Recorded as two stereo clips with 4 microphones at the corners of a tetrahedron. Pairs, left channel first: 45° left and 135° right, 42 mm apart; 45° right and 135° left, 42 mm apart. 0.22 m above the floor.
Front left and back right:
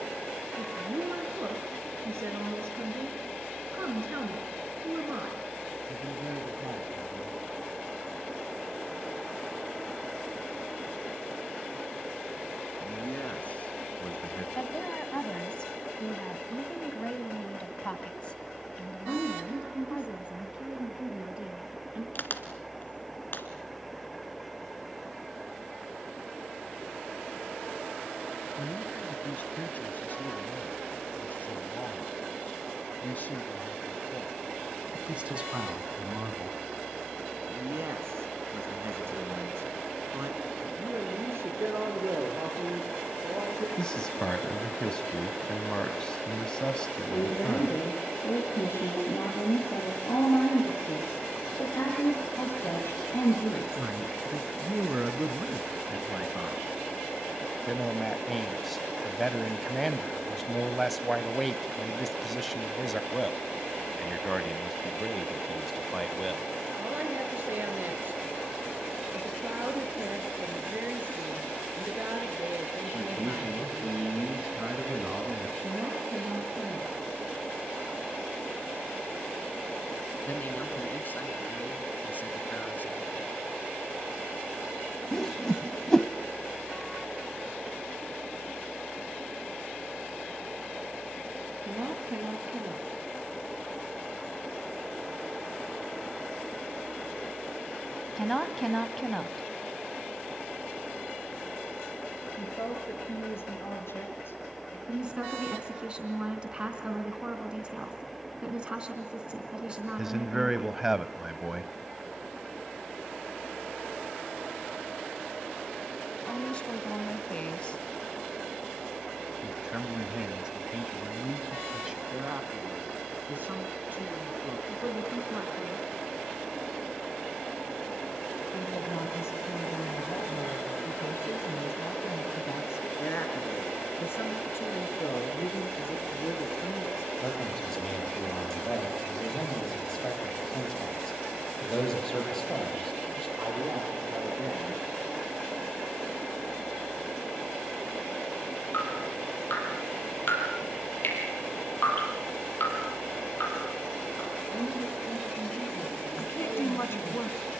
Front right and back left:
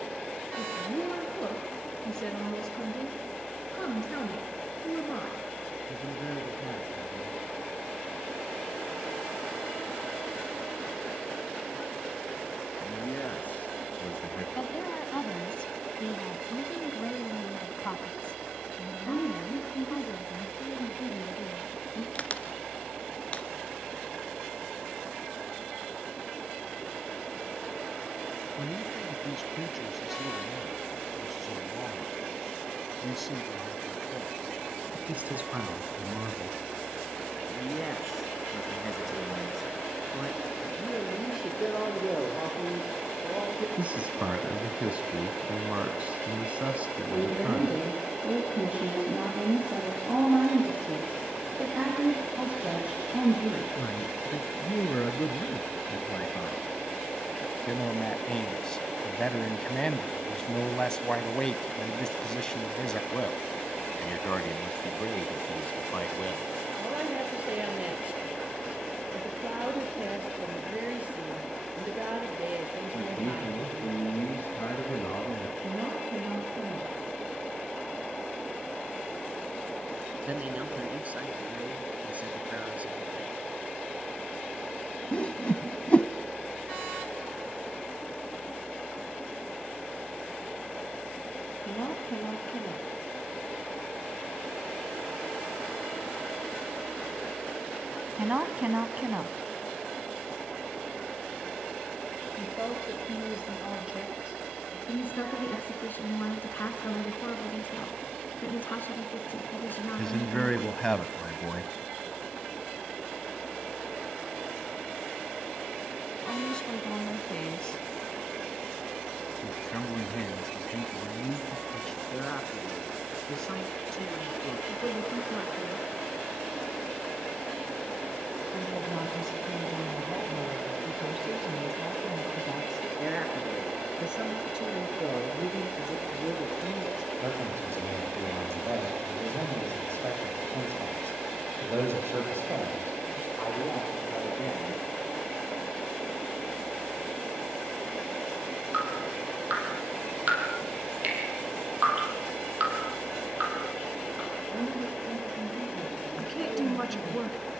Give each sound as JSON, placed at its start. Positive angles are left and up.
{"t": 0.6, "sound": "a woman speaking", "azimuth_deg": -120, "distance_m": 4.5}
{"t": 5.9, "sound": "a man speaking", "azimuth_deg": -125, "distance_m": 2.5}
{"t": 12.8, "sound": "a man speaking", "azimuth_deg": -5, "distance_m": 2.5}
{"t": 14.6, "sound": "a woman speaking", "azimuth_deg": -5, "distance_m": 1.7}
{"t": 19.1, "sound": "a woman speaking", "azimuth_deg": -75, "distance_m": 2.5}
{"t": 22.1, "sound": "a crack", "azimuth_deg": 10, "distance_m": 2.0}
{"t": 28.6, "sound": "a man speaking", "azimuth_deg": 45, "distance_m": 1.3}
{"t": 34.9, "sound": "a man speaking", "azimuth_deg": 175, "distance_m": 2.0}
{"t": 37.5, "sound": "a man speaking", "azimuth_deg": -135, "distance_m": 3.0}
{"t": 40.8, "sound": "a man speaking", "azimuth_deg": -150, "distance_m": 4.5}
{"t": 43.8, "sound": "a man speaking", "azimuth_deg": 105, "distance_m": 1.5}
{"t": 47.1, "sound": "a woman speaking", "azimuth_deg": 80, "distance_m": 7.5}
{"t": 53.8, "sound": "a man speaking", "azimuth_deg": -80, "distance_m": 2.5}
{"t": 57.7, "sound": "a man speaking", "azimuth_deg": -45, "distance_m": 0.9}
{"t": 63.1, "sound": "a man speaking", "azimuth_deg": -40, "distance_m": 1.2}
{"t": 66.8, "sound": "a woman speaking", "azimuth_deg": -175, "distance_m": 3.5}
{"t": 72.9, "sound": "a man speaking", "azimuth_deg": -80, "distance_m": 3.5}
{"t": 75.6, "sound": "a woman speaking", "azimuth_deg": -175, "distance_m": 7.0}
{"t": 80.2, "sound": "a man speaking", "azimuth_deg": 85, "distance_m": 2.5}
{"t": 85.1, "sound": "a whoosh", "azimuth_deg": -25, "distance_m": 0.6}
{"t": 91.6, "sound": "a woman speaking", "azimuth_deg": -85, "distance_m": 4.5}
{"t": 98.2, "sound": "a woman speaking", "azimuth_deg": 130, "distance_m": 1.8}
{"t": 102.4, "sound": "a woman speaking", "azimuth_deg": 70, "distance_m": 3.5}
{"t": 104.9, "sound": "a woman speaking", "azimuth_deg": -70, "distance_m": 3.0}
{"t": 110.0, "sound": "a man speaking", "azimuth_deg": -75, "distance_m": 1.0}
{"t": 116.2, "sound": "a woman speaking", "azimuth_deg": 0, "distance_m": 1.4}
{"t": 119.4, "sound": "a man speaking", "azimuth_deg": -95, "distance_m": 1.3}
{"t": 122.1, "sound": "a man speaking", "azimuth_deg": -115, "distance_m": 2.0}
{"t": 124.7, "sound": "a woman speaking", "azimuth_deg": -170, "distance_m": 3.0}
{"t": 128.5, "sound": "a woman speaking", "azimuth_deg": 60, "distance_m": 7.0}
{"t": 133.0, "sound": "a man speaking", "azimuth_deg": 65, "distance_m": 3.5}
{"t": 137.2, "sound": "a man speaking", "azimuth_deg": 125, "distance_m": 9.0}
{"t": 143.4, "sound": "a man speaking", "azimuth_deg": -120, "distance_m": 9.0}
{"t": 148.7, "sound": "dripping", "azimuth_deg": 85, "distance_m": 6.0}
{"t": 154.5, "sound": "a woman speaking", "azimuth_deg": -170, "distance_m": 6.0}
{"t": 156.2, "sound": "a woman speaking", "azimuth_deg": 40, "distance_m": 3.0}